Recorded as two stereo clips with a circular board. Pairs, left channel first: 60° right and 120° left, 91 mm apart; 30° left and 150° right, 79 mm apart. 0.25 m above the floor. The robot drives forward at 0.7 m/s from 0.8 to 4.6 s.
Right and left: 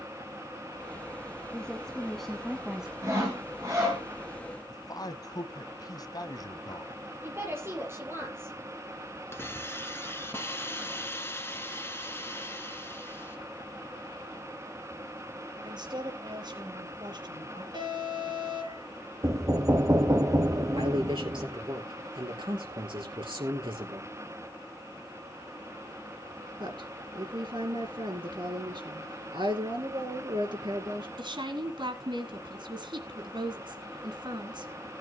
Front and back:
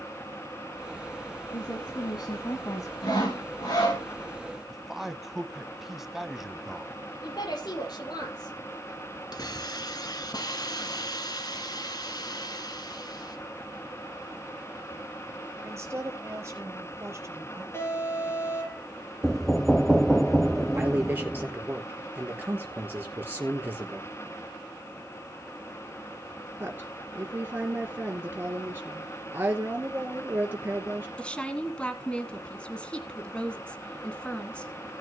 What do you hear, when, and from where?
1.5 s a woman speaking: 20° left, 2 m; by 2.9 s 40° left, 1.4 m
3.0 s sawing: 60° left, 8 m; by 4.0 s 65° left, 7.5 m
4.7 s a man speaking: 65° right, 1.4 m
7.2 s a woman speaking: 60° left, 6 m
9.3 s a hiss: straight ahead, 1.5 m
15.6 s a woman speaking: 155° left, 5.5 m
17.7 s an alarm: 85° left, 8 m
19.2 s knocking: 115° left, 0.9 m
20.7 s a man speaking: 145° left, 5 m
26.6 s a woman speaking: 145° left, 4 m
31.2 s a woman speaking: 105° left, 2 m